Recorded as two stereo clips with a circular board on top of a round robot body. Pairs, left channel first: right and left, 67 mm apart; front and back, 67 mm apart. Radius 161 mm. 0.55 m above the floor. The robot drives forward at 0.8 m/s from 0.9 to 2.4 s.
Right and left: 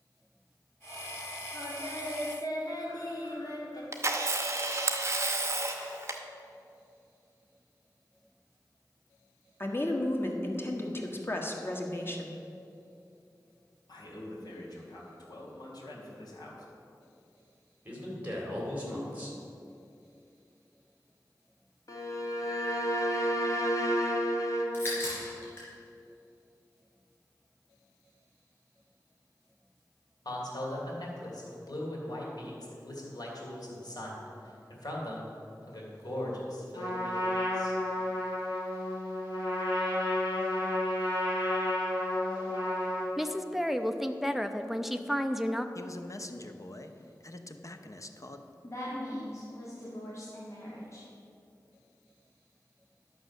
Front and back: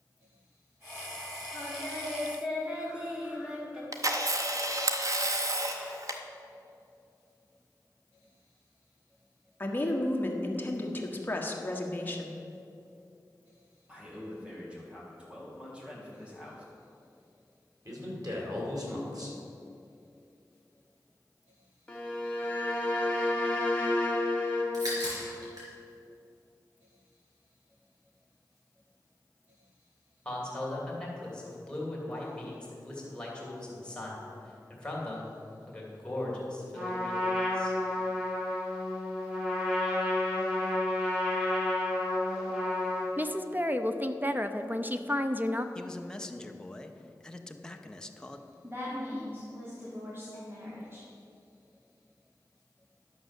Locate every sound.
1.5 s singing: 85° right, 2 m; by 3.8 s 105° right, 2 m
3.9 s a camera shutter: 140° left, 0.6 m
9.6 s a woman speaking: 50° right, 1.6 m
13.9 s a man speaking: 105° right, 2.5 m
17.9 s a man speaking: 155° left, 3.5 m
21.9 s a violin: 70° right, 1.9 m
24.7 s a crack: 150° right, 3.5 m
30.2 s a man speaking: 75° right, 2.5 m
36.7 s a trumpet: 105° right, 4 m
43.2 s a woman speaking: 170° left, 0.7 m
45.8 s a man speaking: 75° right, 0.9 m
48.6 s a woman speaking: 130° right, 1.8 m